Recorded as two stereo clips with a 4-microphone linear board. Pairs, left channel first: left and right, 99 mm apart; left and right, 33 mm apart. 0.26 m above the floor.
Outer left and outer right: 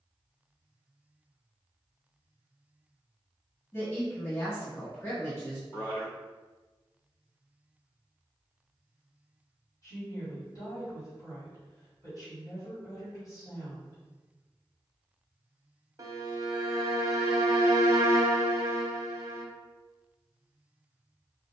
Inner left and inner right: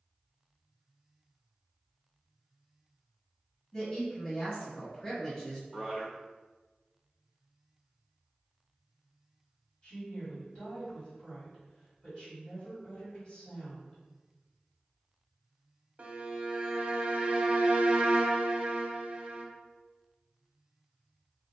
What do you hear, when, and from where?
3.7 s a woman speaking: 30° left (ahead or behind), 1.2 m
5.7 s a man speaking: 20° left (ahead or behind), 1.2 m
9.8 s a woman speaking: 35° left (ahead or behind), 1.9 m
16.0 s a violin: 40° right (ahead or behind), 0.5 m